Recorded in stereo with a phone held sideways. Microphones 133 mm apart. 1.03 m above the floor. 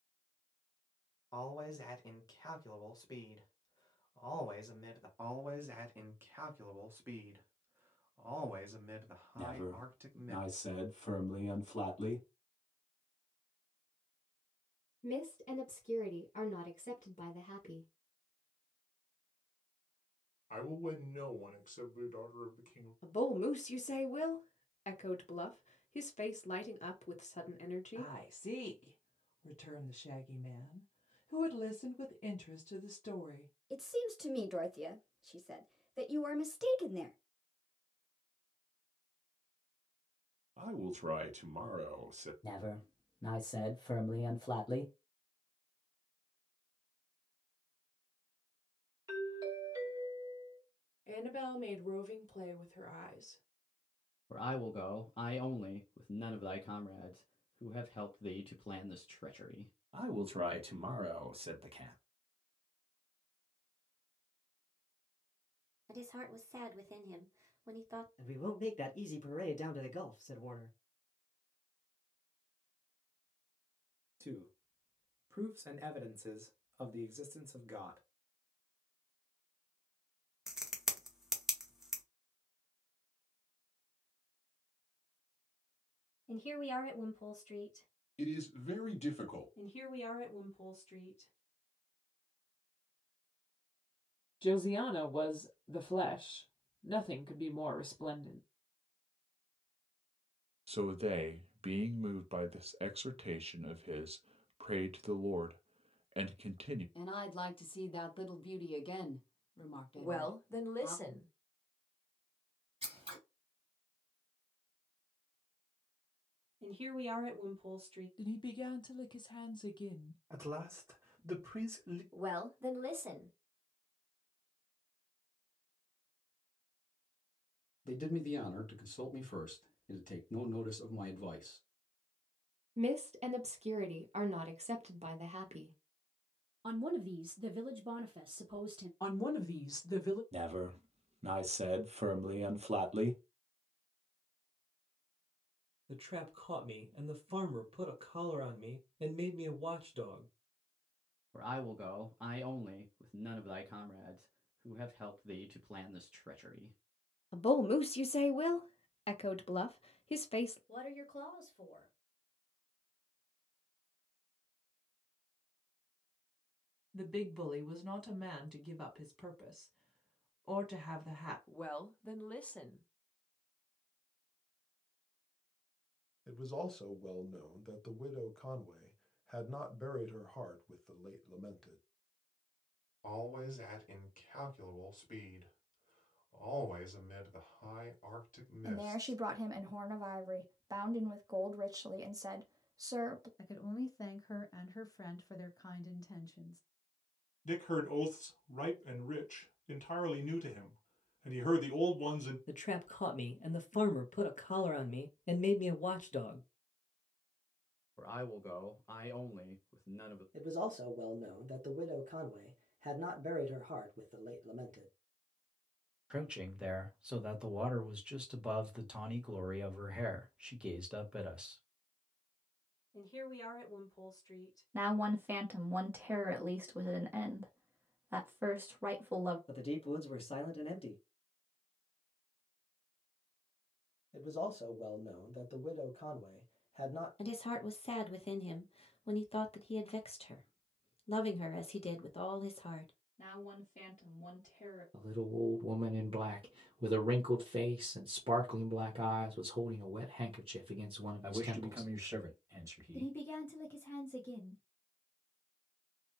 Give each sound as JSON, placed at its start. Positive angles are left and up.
{"t": 1.3, "sound": "a man speaking", "side_deg": 30, "distance_m": 1.0}
{"t": 5.2, "sound": "a man speaking", "side_deg": -15, "distance_m": 0.9}
{"t": 9.4, "sound": "a man speaking", "side_deg": 60, "distance_m": 1.5}
{"t": 15.0, "sound": "a woman speaking", "side_deg": 65, "distance_m": 1.5}
{"t": 20.5, "sound": "a man speaking", "side_deg": 80, "distance_m": 1.5}
{"t": 23.0, "sound": "a woman speaking", "side_deg": 65, "distance_m": 0.7}
{"t": 27.9, "sound": "a woman speaking", "side_deg": 65, "distance_m": 0.7}
{"t": 33.7, "sound": "a woman speaking", "side_deg": 0, "distance_m": 0.9}
{"t": 40.6, "sound": "a man speaking", "side_deg": -60, "distance_m": 0.6}
{"t": 42.4, "sound": "a man speaking", "side_deg": 35, "distance_m": 0.7}
{"t": 49.1, "sound": "a doorbell", "side_deg": -25, "distance_m": 1.3}
{"t": 51.1, "sound": "a woman speaking", "side_deg": 65, "distance_m": 1.3}
{"t": 54.3, "sound": "a man speaking", "side_deg": 45, "distance_m": 0.5}
{"t": 59.9, "sound": "a man speaking", "side_deg": -45, "distance_m": 0.8}
{"t": 65.9, "sound": "a woman speaking", "side_deg": -20, "distance_m": 0.9}
{"t": 68.2, "sound": "a man speaking", "side_deg": 70, "distance_m": 1.2}
{"t": 74.2, "sound": "a man speaking", "side_deg": -20, "distance_m": 0.8}
{"t": 80.5, "sound": "a crack", "side_deg": 0, "distance_m": 0.7}
{"t": 86.3, "sound": "a woman speaking", "side_deg": 65, "distance_m": 1.6}
{"t": 88.2, "sound": "a man speaking", "side_deg": 55, "distance_m": 1.1}
{"t": 89.6, "sound": "a woman speaking", "side_deg": 55, "distance_m": 1.0}
{"t": 94.4, "sound": "a woman speaking", "side_deg": 40, "distance_m": 1.1}
{"t": 100.7, "sound": "a man speaking", "side_deg": -50, "distance_m": 0.5}
{"t": 107.0, "sound": "a woman speaking", "side_deg": 40, "distance_m": 0.7}
{"t": 110.0, "sound": "a woman speaking", "side_deg": 20, "distance_m": 0.8}
{"t": 112.8, "sound": "scissors", "side_deg": -45, "distance_m": 1.2}
{"t": 116.6, "sound": "a woman speaking", "side_deg": -45, "distance_m": 0.9}
{"t": 118.2, "sound": "a woman speaking", "side_deg": 35, "distance_m": 0.6}
{"t": 120.3, "sound": "a man speaking", "side_deg": -25, "distance_m": 0.9}
{"t": 122.1, "sound": "a woman speaking", "side_deg": -15, "distance_m": 1.0}
{"t": 127.8, "sound": "a man speaking", "side_deg": 80, "distance_m": 1.6}
{"t": 132.8, "sound": "a woman speaking", "side_deg": -55, "distance_m": 0.8}
{"t": 136.6, "sound": "a woman speaking", "side_deg": -40, "distance_m": 0.6}
{"t": 139.0, "sound": "a woman speaking", "side_deg": 30, "distance_m": 0.8}
{"t": 140.3, "sound": "a man speaking", "side_deg": -55, "distance_m": 0.7}
{"t": 145.9, "sound": "a man speaking", "side_deg": -45, "distance_m": 0.8}
{"t": 151.3, "sound": "a man speaking", "side_deg": -5, "distance_m": 0.6}
{"t": 157.3, "sound": "a woman speaking", "side_deg": 50, "distance_m": 0.5}
{"t": 160.7, "sound": "a woman speaking", "side_deg": 70, "distance_m": 1.3}
{"t": 166.9, "sound": "a woman speaking", "side_deg": -5, "distance_m": 1.2}
{"t": 171.5, "sound": "a woman speaking", "side_deg": 10, "distance_m": 0.5}
{"t": 176.3, "sound": "a man speaking", "side_deg": 5, "distance_m": 0.8}
{"t": 183.0, "sound": "a man speaking", "side_deg": 80, "distance_m": 1.4}
{"t": 188.6, "sound": "a woman speaking", "side_deg": -25, "distance_m": 0.7}
{"t": 193.4, "sound": "a woman speaking", "side_deg": 30, "distance_m": 0.5}
{"t": 197.4, "sound": "a man speaking", "side_deg": 70, "distance_m": 1.3}
{"t": 202.5, "sound": "a man speaking", "side_deg": 70, "distance_m": 0.7}
{"t": 208.0, "sound": "a man speaking", "side_deg": 20, "distance_m": 0.8}
{"t": 210.3, "sound": "a man speaking", "side_deg": -70, "distance_m": 0.8}
{"t": 216.1, "sound": "a man speaking", "side_deg": -5, "distance_m": 0.9}
{"t": 222.9, "sound": "a woman speaking", "side_deg": 25, "distance_m": 1.2}
{"t": 224.7, "sound": "a woman speaking", "side_deg": -15, "distance_m": 0.7}
{"t": 229.5, "sound": "a man speaking", "side_deg": 45, "distance_m": 1.0}
{"t": 234.1, "sound": "a man speaking", "side_deg": 55, "distance_m": 1.4}
{"t": 237.2, "sound": "a woman speaking", "side_deg": 50, "distance_m": 0.7}
{"t": 243.2, "sound": "a woman speaking", "side_deg": 70, "distance_m": 1.2}
{"t": 244.9, "sound": "a man speaking", "side_deg": -45, "distance_m": 0.7}
{"t": 251.2, "sound": "a man speaking", "side_deg": -25, "distance_m": 1.2}
{"t": 252.9, "sound": "a woman speaking", "side_deg": 15, "distance_m": 0.7}